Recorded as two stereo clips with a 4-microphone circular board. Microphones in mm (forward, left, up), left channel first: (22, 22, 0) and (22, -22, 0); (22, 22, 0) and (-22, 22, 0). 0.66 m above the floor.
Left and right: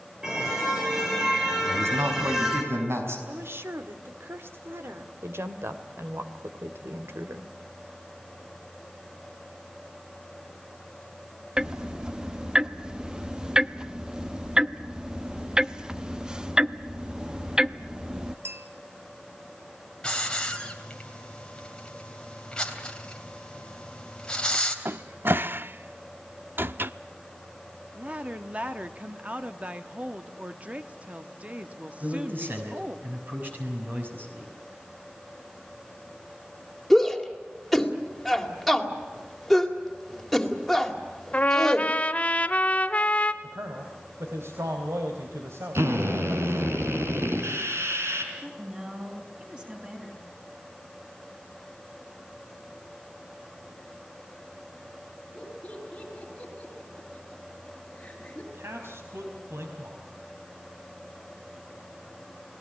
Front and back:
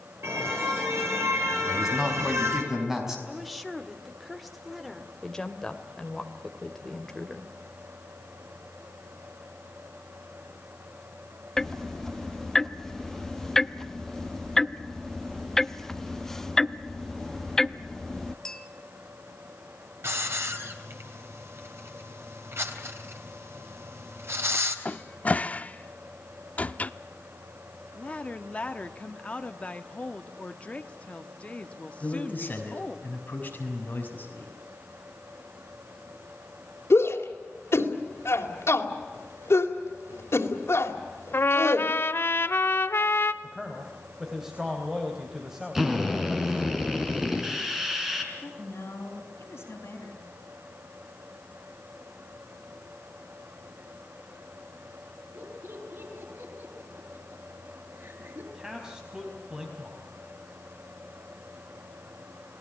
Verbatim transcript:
I was not going to give them that. I was sure of it. The cursed letter. They jumped up and walked quickly to the intruder. Ladder, come out of thy hold, or Draketail's days will soon be descended old. And approached him noiselessly. The colonel, with his strong loyalty to the South. But no, it was no better. Half-split flake moth.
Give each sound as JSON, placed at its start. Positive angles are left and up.
{"t": 0.2, "sound": "a car horn", "azimuth_deg": -165, "distance_m": 7.5}
{"t": 1.6, "sound": "a man speaking", "azimuth_deg": -100, "distance_m": 5.0}
{"t": 3.3, "sound": "a woman speaking", "azimuth_deg": -90, "distance_m": 2.0}
{"t": 5.2, "sound": "a woman speaking", "azimuth_deg": -80, "distance_m": 2.5}
{"t": 11.6, "sound": "ticking", "azimuth_deg": -65, "distance_m": 0.6}
{"t": 18.4, "sound": "a bell", "azimuth_deg": -80, "distance_m": 1.8}
{"t": 20.0, "sound": "a hiss", "azimuth_deg": 160, "distance_m": 2.5}
{"t": 24.9, "sound": "a cupboard door", "azimuth_deg": -55, "distance_m": 0.6}
{"t": 27.9, "sound": "a woman speaking", "azimuth_deg": -50, "distance_m": 1.5}
{"t": 32.0, "sound": "a man speaking", "azimuth_deg": -50, "distance_m": 6.5}
{"t": 36.9, "sound": "a shout", "azimuth_deg": 0, "distance_m": 3.5}
{"t": 41.3, "sound": "a trumpet", "azimuth_deg": 30, "distance_m": 1.1}
{"t": 43.4, "sound": "a man speaking", "azimuth_deg": -100, "distance_m": 3.0}
{"t": 45.8, "sound": "a drill", "azimuth_deg": -100, "distance_m": 4.0}
{"t": 48.4, "sound": "a woman speaking", "azimuth_deg": -25, "distance_m": 7.0}
{"t": 55.4, "sound": "laughter", "azimuth_deg": 155, "distance_m": 10.0}
{"t": 58.5, "sound": "a man speaking", "azimuth_deg": -105, "distance_m": 4.0}